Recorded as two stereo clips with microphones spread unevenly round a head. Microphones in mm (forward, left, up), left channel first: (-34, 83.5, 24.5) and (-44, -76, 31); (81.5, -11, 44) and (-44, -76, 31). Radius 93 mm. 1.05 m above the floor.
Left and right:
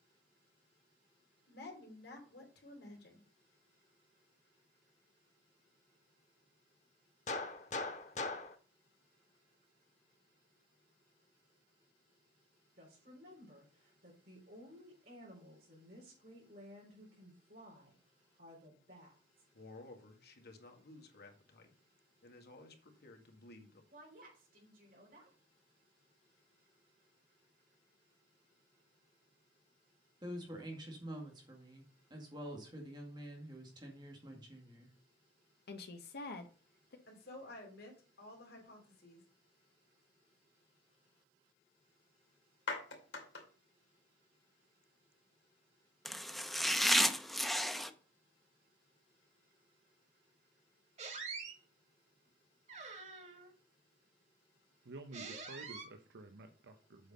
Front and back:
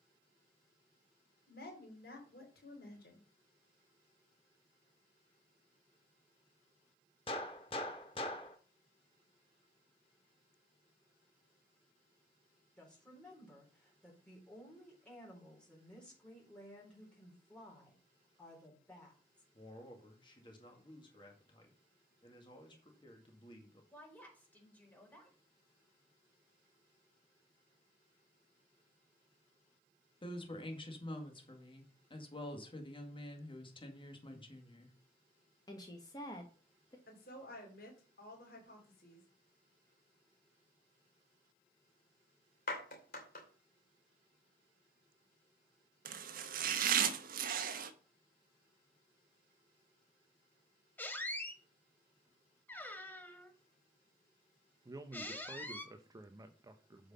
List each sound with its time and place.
1.5 s a woman speaking: 55° left, 3.5 m
7.3 s a gunshot: 55° left, 0.8 m
12.8 s a woman speaking: 55° right, 4 m
19.5 s a man speaking: 90° left, 2 m
23.9 s a woman speaking: 50° right, 4.5 m
30.2 s a woman speaking: 25° right, 2.0 m
35.7 s a woman speaking: 95° left, 1.2 m
37.1 s a woman speaking: 55° left, 3 m
42.7 s a clap: 65° left, 2.5 m
46.0 s chopping: 175° left, 0.9 m
51.0 s a squeak: 45° right, 1.3 m
54.9 s a man speaking: 90° right, 0.8 m